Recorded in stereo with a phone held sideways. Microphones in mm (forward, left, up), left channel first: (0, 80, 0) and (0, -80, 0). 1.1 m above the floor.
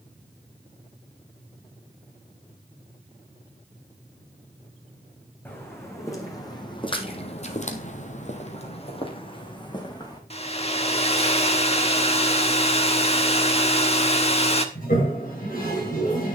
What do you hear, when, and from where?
5.5 s footsteps: 15° left (ahead or behind), 3.5 m; by 10.2 s 25° left (ahead or behind), 3.5 m
10.3 s a hair dryer: 40° left (ahead or behind), 1.3 m
14.8 s a toilet flushing: 60° left (ahead or behind), 6 m